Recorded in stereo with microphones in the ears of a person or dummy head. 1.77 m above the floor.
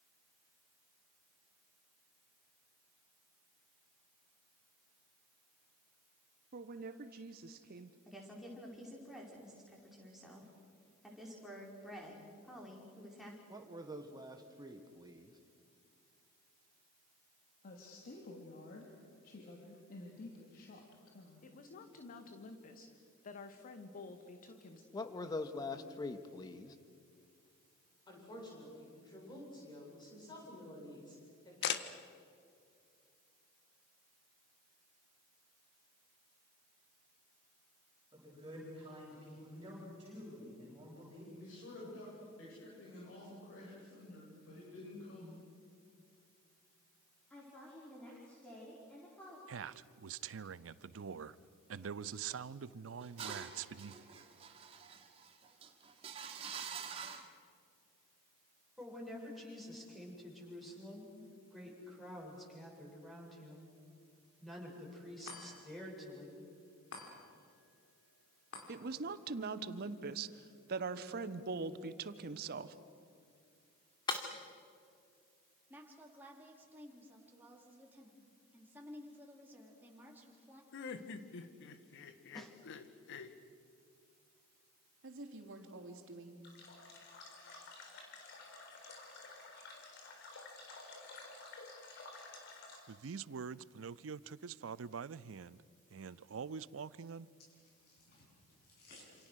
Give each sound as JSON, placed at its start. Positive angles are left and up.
{"t": 6.5, "sound": "a woman speaking", "side_deg": -55, "distance_m": 1.0}
{"t": 8.1, "sound": "a woman speaking", "side_deg": 0, "distance_m": 5.5}
{"t": 13.5, "sound": "a man speaking", "side_deg": -25, "distance_m": 1.6}
{"t": 17.6, "sound": "a woman speaking", "side_deg": 55, "distance_m": 3.5}
{"t": 21.4, "sound": "a woman speaking", "side_deg": 50, "distance_m": 2.5}
{"t": 24.9, "sound": "a man speaking", "side_deg": 25, "distance_m": 1.8}
{"t": 28.1, "sound": "a woman speaking", "side_deg": 25, "distance_m": 8.5}
{"t": 31.6, "sound": "a camera shutter", "side_deg": 65, "distance_m": 1.3}
{"t": 38.1, "sound": "a man speaking", "side_deg": -25, "distance_m": 9.0}
{"t": 41.4, "sound": "a man speaking", "side_deg": 85, "distance_m": 9.0}
{"t": 47.3, "sound": "a woman speaking", "side_deg": 5, "distance_m": 5.0}
{"t": 49.5, "sound": "a man speaking", "side_deg": -85, "distance_m": 0.8}
{"t": 53.0, "sound": "dishes clattering", "side_deg": -35, "distance_m": 2.5}
{"t": 58.8, "sound": "a woman speaking", "side_deg": 0, "distance_m": 7.5}
{"t": 65.3, "sound": "a chime", "side_deg": 85, "distance_m": 5.0}
{"t": 68.7, "sound": "a woman speaking", "side_deg": -60, "distance_m": 1.3}
{"t": 74.1, "sound": "breaking glass", "side_deg": 30, "distance_m": 2.0}
{"t": 75.7, "sound": "a woman speaking", "side_deg": -10, "distance_m": 4.5}
{"t": 80.7, "sound": "laughter", "side_deg": 75, "distance_m": 1.9}
{"t": 82.3, "sound": "a snare drum", "side_deg": 5, "distance_m": 2.0}
{"t": 85.0, "sound": "a woman speaking", "side_deg": -75, "distance_m": 3.5}
{"t": 86.4, "sound": "a running tap", "side_deg": 65, "distance_m": 4.5}
{"t": 92.9, "sound": "a man speaking", "side_deg": -85, "distance_m": 0.6}
{"t": 97.4, "sound": "tearing paper", "side_deg": 65, "distance_m": 8.5}